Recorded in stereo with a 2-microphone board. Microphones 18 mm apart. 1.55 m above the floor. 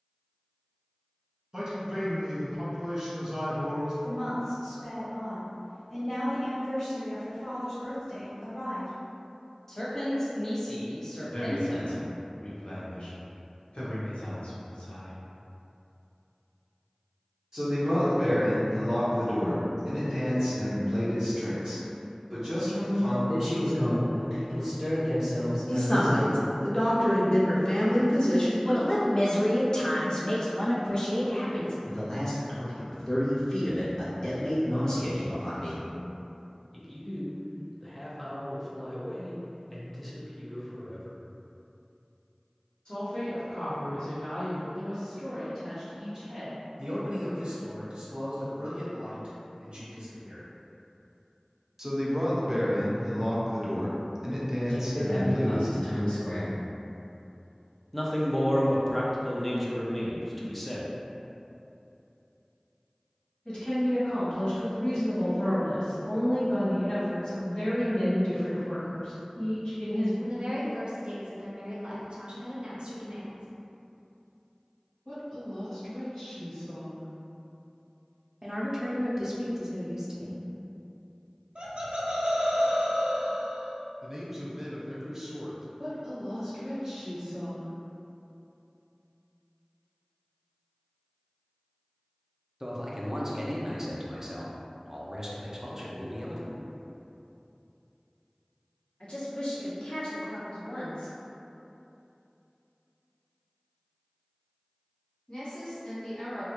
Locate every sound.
1.5 s a man speaking: 30° right (ahead or behind), 1.6 m
4.0 s a woman speaking: 15° left (ahead or behind), 0.7 m
9.7 s a man speaking: 15° left (ahead or behind), 0.7 m
11.2 s a man speaking: 65° left (ahead or behind), 0.8 m
17.5 s a man speaking: 15° right (ahead or behind), 0.9 m
23.3 s a man speaking: 10° right (ahead or behind), 1.8 m
25.7 s a woman speaking: 45° left (ahead or behind), 0.8 m
28.6 s a woman speaking: 40° left (ahead or behind), 0.7 m
31.9 s a man speaking: 30° left (ahead or behind), 1.0 m
36.7 s a man speaking: 10° left (ahead or behind), 0.7 m
42.9 s a woman speaking: 50° left (ahead or behind), 1.1 m
44.8 s a woman speaking: 10° right (ahead or behind), 1.5 m
46.8 s a man speaking: 55° right (ahead or behind), 0.7 m
51.8 s a man speaking: 20° right (ahead or behind), 0.6 m
54.7 s a man speaking: 70° left (ahead or behind), 1.2 m
57.9 s a man speaking: 10° left (ahead or behind), 0.5 m
63.5 s a woman speaking: 50° left (ahead or behind), 1.4 m
70.2 s a woman speaking: 55° right (ahead or behind), 0.6 m
75.0 s a woman speaking: 30° left (ahead or behind), 1.8 m
78.4 s a woman speaking: 25° right (ahead or behind), 0.5 m
81.5 s laughter: 60° right (ahead or behind), 0.7 m
84.0 s a man speaking: 15° right (ahead or behind), 0.7 m
85.8 s a woman speaking: 25° right (ahead or behind), 1.8 m
92.6 s a man speaking: 25° right (ahead or behind), 0.5 m
99.0 s a woman speaking: 60° left (ahead or behind), 1.0 m
105.3 s a woman speaking: 55° left (ahead or behind), 1.4 m